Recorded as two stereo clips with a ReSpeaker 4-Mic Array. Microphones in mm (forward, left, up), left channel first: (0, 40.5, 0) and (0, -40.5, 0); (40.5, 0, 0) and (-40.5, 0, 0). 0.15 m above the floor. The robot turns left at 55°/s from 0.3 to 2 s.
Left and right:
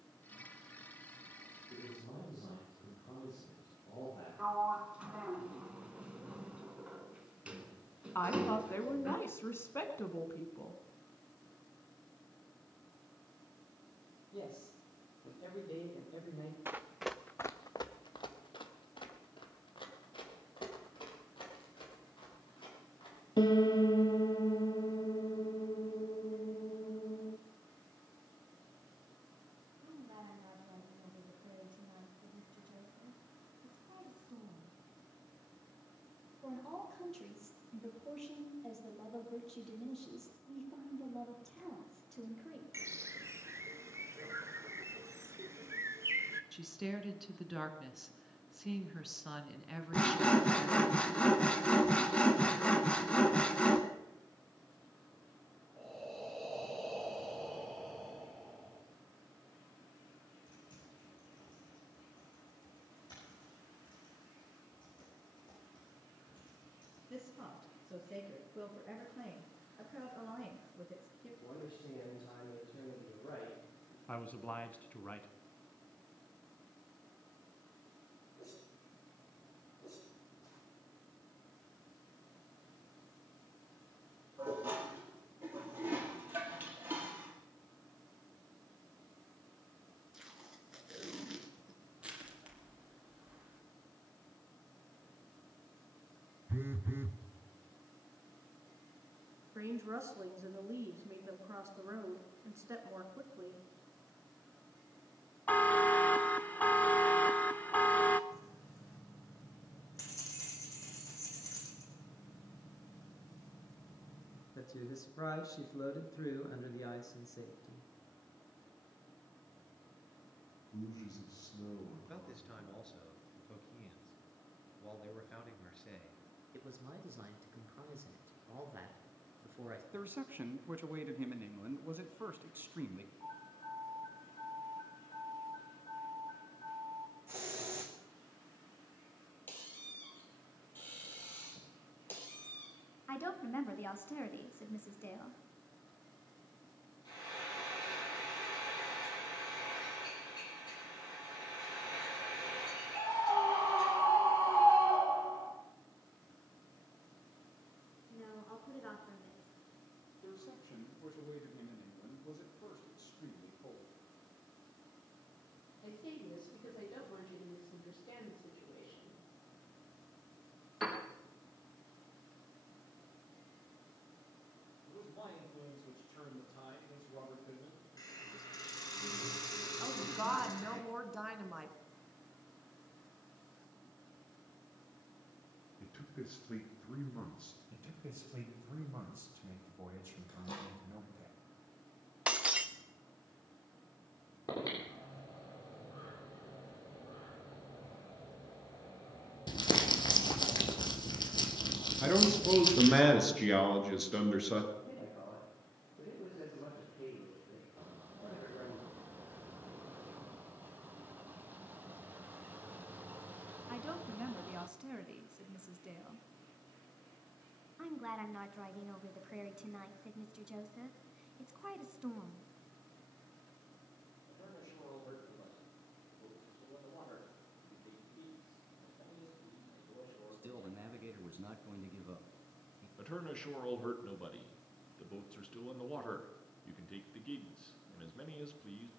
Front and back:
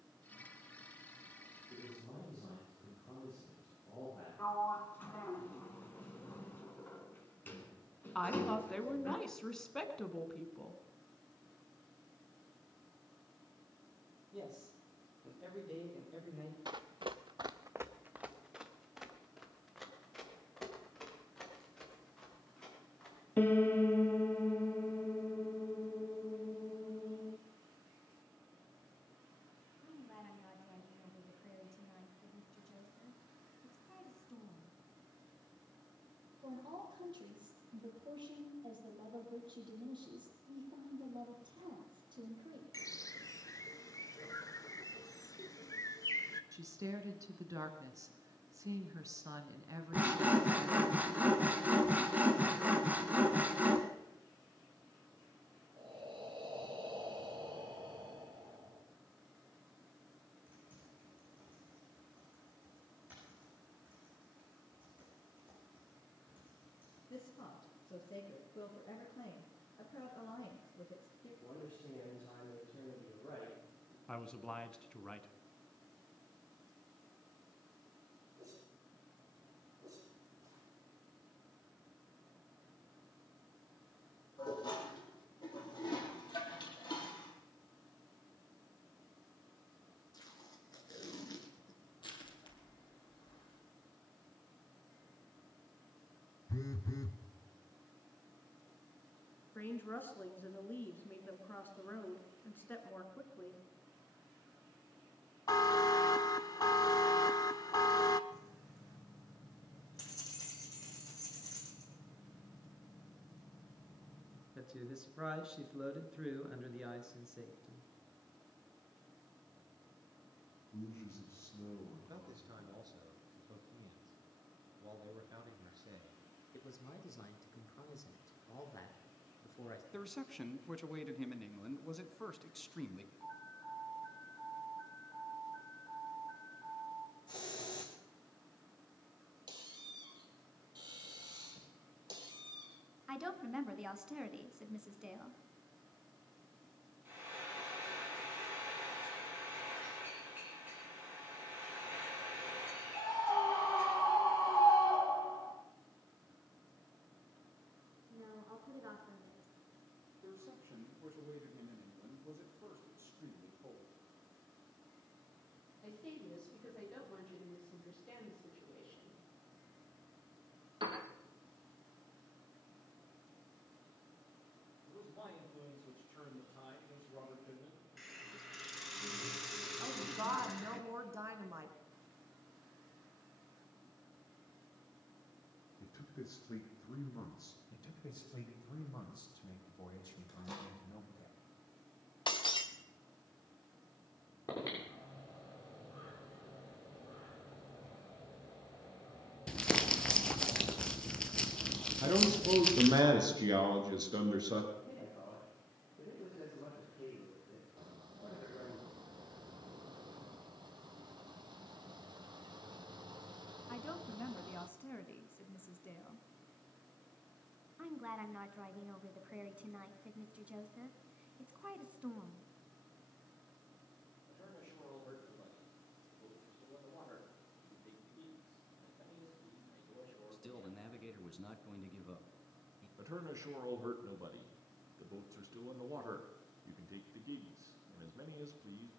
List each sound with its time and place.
1.7 s a man speaking: 90° left, 9 m; by 4.3 s 75° left, 9 m
4.4 s a sliding door: 30° right, 1.7 m
8.2 s a woman speaking: 80° left, 1.3 m
14.3 s a man speaking: 100° left, 6 m
16.6 s running footsteps: 150° right, 0.8 m; by 23.1 s 85° left, 5.5 m
23.4 s a piano: 65° left, 0.7 m
29.8 s a woman speaking: 80° right, 3 m
36.4 s a woman speaking: 175° left, 4.5 m
42.7 s a bird: 40° right, 0.6 m
46.5 s a woman speaking: 175° right, 1.5 m
49.9 s sawing: 145° left, 1.1 m
55.8 s breathing: straight behind, 2.5 m
60.5 s typing on a keyboard: 105° left, 9 m
67.1 s a woman speaking: straight ahead, 2.5 m
71.4 s a man speaking: 70° left, 5 m
74.1 s a man speaking: 65° left, 1.0 m
78.4 s a whoosh: 130° left, 6.5 m
84.4 s dishes clattering: 25° right, 3.5 m
90.1 s tape being pulled: 5° right, 2 m
92.0 s crushing: 15° right, 2.5 m
96.5 s a phone buzzing: 30° right, 0.8 m
99.5 s a woman speaking: 55° right, 1.9 m
105.5 s a buzzer: 25° left, 0.6 m
108.3 s keys jangling: 45° left, 4 m
114.5 s a man speaking: 100° left, 2 m
120.7 s a man speaking: 55° left, 4.5 m
122.0 s a man speaking: 170° left, 1.9 m
126.5 s a man speaking: 35° right, 2 m
129.9 s a man speaking: 85° right, 1.1 m
133.2 s an alarm: 70° left, 9.5 m
137.3 s a hiss: 30° right, 2.5 m
139.5 s a squeak: 155° left, 3 m
143.1 s a woman speaking: 110° left, 1.2 m
147.1 s frying: 115° left, 5.5 m
152.9 s a scream: 45° left, 5 m
158.1 s a woman speaking: 160° left, 2 m
160.2 s a man speaking: 125° left, 4 m
165.8 s a woman speaking: 80° left, 6 m
170.8 s a piano: straight behind, 4 m
174.9 s a man speaking: 70° left, 6.5 m
178.0 s a hiss: 90° left, 2 m
179.8 s a woman speaking: 170° right, 1.5 m
185.8 s a man speaking: 20° left, 1.8 m
187.7 s a man speaking: 30° right, 3.5 m
190.3 s a microwave: 90° left, 5.5 m
192.3 s breaking glass: 15° right, 1.1 m
194.5 s breathing: 55° left, 7.5 m
199.5 s crumpling: 80° left, 1.3 m
202.0 s a man speaking: 175° right, 2.5 m
204.7 s a man speaking: 55° left, 6 m
207.8 s a squeak: 155° right, 0.9 m
213.7 s a woman speaking: 25° right, 1.1 m
217.8 s a woman speaking: 150° right, 1.1 m
224.3 s a man speaking: 65° left, 10 m
230.3 s a man speaking: 85° right, 1.2 m
233.0 s a man speaking: 165° left, 1.7 m